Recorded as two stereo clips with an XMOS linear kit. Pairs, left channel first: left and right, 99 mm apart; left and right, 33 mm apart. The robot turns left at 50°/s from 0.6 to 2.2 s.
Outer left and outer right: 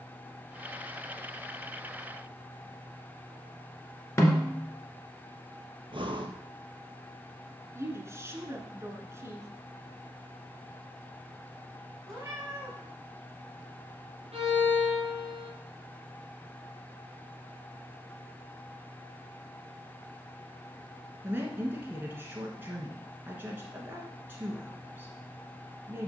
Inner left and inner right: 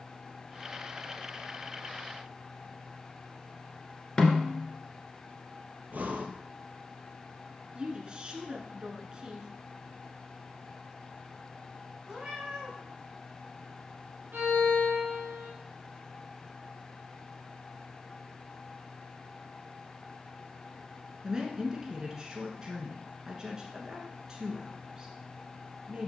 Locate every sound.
4.2 s a snare drum: 30° left (ahead or behind), 1.7 m
5.9 s breathing: 60° right (ahead or behind), 1.0 m
7.8 s a woman speaking: 30° right (ahead or behind), 1.3 m
12.1 s a cat meowing: 25° right (ahead or behind), 2.5 m
14.3 s a violin: 80° right, 3 m
21.2 s a woman speaking: 20° right (ahead or behind), 1.4 m